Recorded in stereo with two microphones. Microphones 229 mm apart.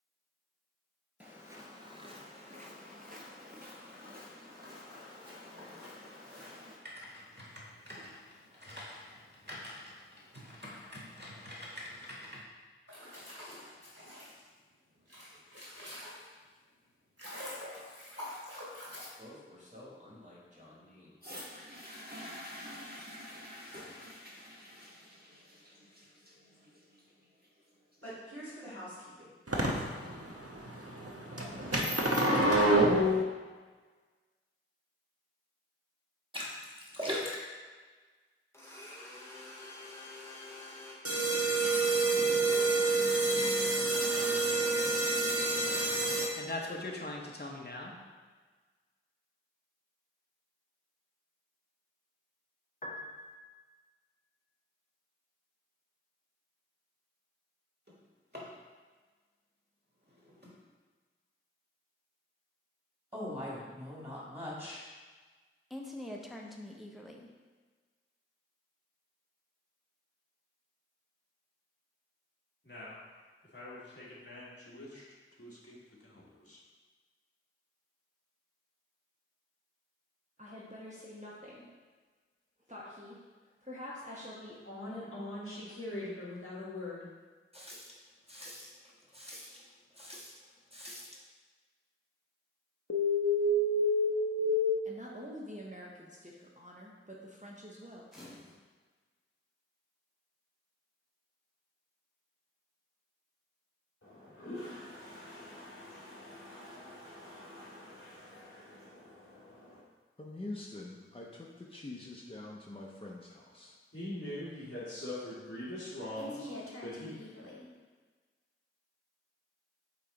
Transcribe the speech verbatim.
Both were so unlike John Dean. But here's for the housekeeping. And that's what you're trying to tell me now? Oh, I don't know, not much. Antonia turned to me eagerly. Now, if I were to take advantage, you wish to escape the gallows. I had better say nothing, thought he. Perhaps I shall be... On and on she carried her without a word. And not only the Americans did her honor, but the French as well. Amused then, I took the cheeses down to my friend's house. He knew he had suffered grievous wrongs, but he...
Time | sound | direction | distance
1.2 | footsteps | 5° right (ahead or behind) | 0.9 m
6.8 | typing on a keyboard | 45° right (ahead or behind) | 1.1 m
12.9 | a splash | 85° right | 2.5 m
19.2 | a man speaking | 30° right (ahead or behind) | 1.6 m
21.2 | a toilet flushing | 45° right (ahead or behind) | 0.9 m
28.0 | a woman speaking | 80° right | 3 m
29.5 | a door slam | 90° right | 0.6 m
36.3 | a splash | 20° right (ahead or behind) | 0.9 m
38.5 | a blender | 10° left (ahead or behind) | 1.0 m
41.0 | an alarm | 80° right | 0.8 m
46.4 | a man speaking | 45° left (ahead or behind) | 0.8 m
52.8 | a piano | 35° left (ahead or behind) | 0.7 m
57.9 | a drawer | 45° right (ahead or behind) | 1.1 m
63.1 | a woman speaking | 25° right (ahead or behind) | 1.7 m
65.7 | a woman speaking | centre (ahead or behind) | 0.6 m
72.6 | a man speaking | 50° left (ahead or behind) | 1.8 m
74.6 | a man speaking | 80° left | 1.3 m
80.4 | a woman speaking | 30° right (ahead or behind) | 0.9 m
84.7 | a woman speaking | 60° left (ahead or behind) | 1.6 m
87.5 | a running tap | 25° right (ahead or behind) | 0.8 m
92.9 | an alarm | 75° left (ahead or behind) | 0.7 m
94.8 | a woman speaking | 30° right (ahead or behind) | 0.7 m
98.1 | a camera shutter | centre (ahead or behind) | 1.2 m
104.0 | a toilet flushing | 60° left (ahead or behind) | 1.8 m
110.2 | a man speaking | 25° left (ahead or behind) | 0.6 m
113.9 | a man speaking | 60° left (ahead or behind) | 1.8 m
116.2 | a woman speaking | 70° left (ahead or behind) | 1.5 m